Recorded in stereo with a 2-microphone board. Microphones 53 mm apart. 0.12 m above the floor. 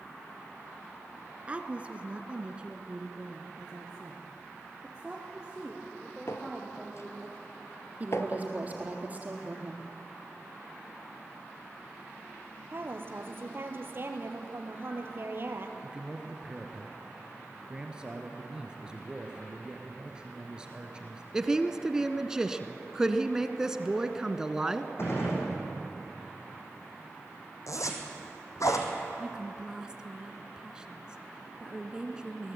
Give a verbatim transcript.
Agnes was not by nature a greedy girl, as I said, but self-conceived with their pride from their youth. He lowered his voice, but I could still hear him. Carlos tells us he found you standing over poor Mohammed Guerriera. If you look at the parapet, Graham saw that beneath was a wolf and yet no tremendous archings. If he was to be a magician, could he make this boy come to life? I can blast him out of passions, but revenge remains.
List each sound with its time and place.
1.5 s a woman speaking: 25° right (ahead or behind), 1.6 m; by 7.3 s centre (ahead or behind), 5.5 m
6.3 s a clink: 60° left (ahead or behind), 1.3 m
8.0 s a woman speaking: 30° right (ahead or behind), 4 m
12.7 s a woman speaking: 45° right (ahead or behind), 3 m
15.8 s a man speaking: 15° right (ahead or behind), 2.5 m
21.3 s a woman speaking: 10° right (ahead or behind), 1.0 m
25.0 s a gunshot: 50° left (ahead or behind), 6.5 m
27.7 s a zipper: 75° left (ahead or behind), 3 m
29.2 s a woman speaking: 15° right (ahead or behind), 1.3 m